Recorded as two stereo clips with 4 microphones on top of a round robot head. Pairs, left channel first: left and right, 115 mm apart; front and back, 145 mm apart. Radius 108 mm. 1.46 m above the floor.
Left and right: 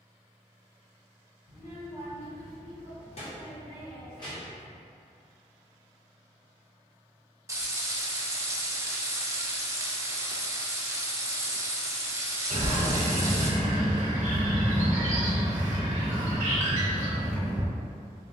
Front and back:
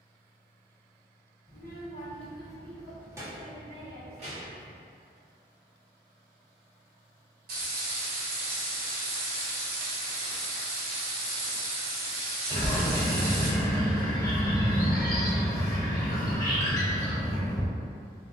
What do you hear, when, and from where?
1.5 s a child speaking: 15° left, 1.2 m; by 4.7 s 145° left, 1.8 m
7.5 s frying: 155° right, 0.7 m
12.5 s a bird: 70° right, 0.6 m